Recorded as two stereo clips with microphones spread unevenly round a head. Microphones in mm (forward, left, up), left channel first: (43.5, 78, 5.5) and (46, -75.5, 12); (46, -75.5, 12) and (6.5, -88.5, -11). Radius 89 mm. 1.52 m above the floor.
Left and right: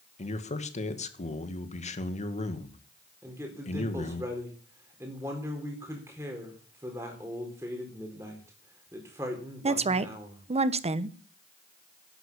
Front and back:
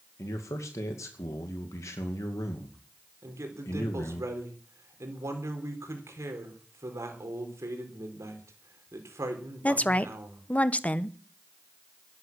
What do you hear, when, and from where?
0.2 s a man speaking: 45° left, 2 m
3.2 s a man speaking: 165° right, 4 m
9.6 s a woman speaking: 40° right, 1.1 m